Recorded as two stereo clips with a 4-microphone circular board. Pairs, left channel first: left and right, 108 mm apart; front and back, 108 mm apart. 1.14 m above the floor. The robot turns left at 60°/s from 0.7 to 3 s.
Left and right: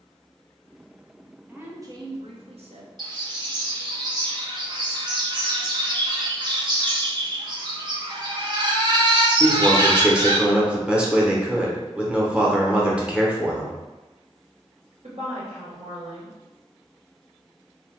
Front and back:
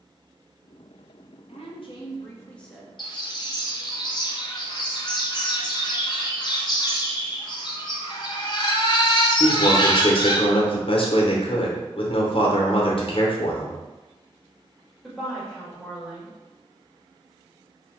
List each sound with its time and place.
1.5 s a woman speaking: 15° right, 0.7 m; by 2.9 s 100° right, 0.7 m
3.0 s a bird: 45° right, 0.6 m
9.4 s a man speaking: 15° right, 0.7 m
15.0 s a woman speaking: 90° right, 1.1 m